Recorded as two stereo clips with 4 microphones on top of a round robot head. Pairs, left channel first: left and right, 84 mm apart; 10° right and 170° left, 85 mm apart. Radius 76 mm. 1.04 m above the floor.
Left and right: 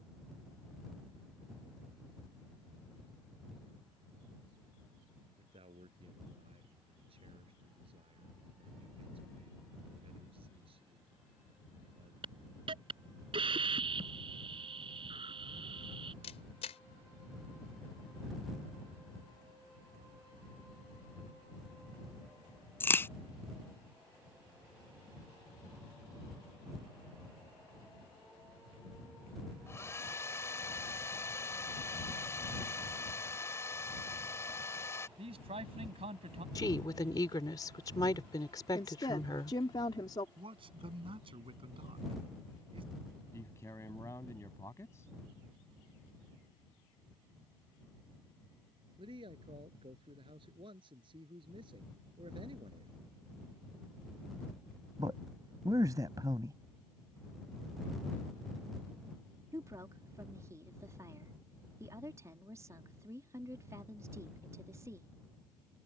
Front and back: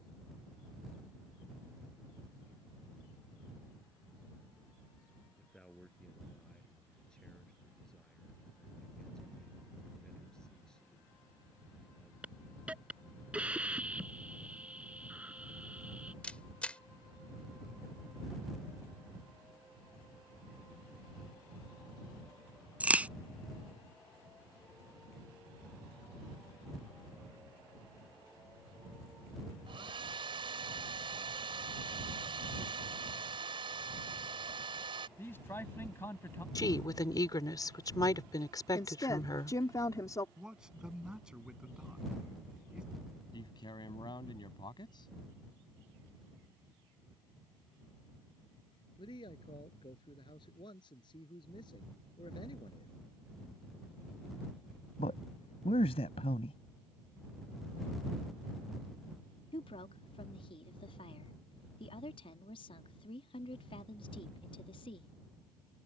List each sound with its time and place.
5.4 s a man speaking: 90° right
12.2 s a hiss: 110° right
16.2 s a camera shutter: 65° left
22.8 s a crack: 115° left
29.7 s a hair dryer: 150° left
35.2 s a man speaking: 80° right
36.5 s a woman speaking: 35° left
38.8 s a woman speaking: 40° left
40.4 s a man speaking: 105° right
43.3 s a man speaking: 25° left
49.0 s a man speaking: 50° right
55.0 s a man speaking: 30° right
59.5 s a woman speaking: 30° right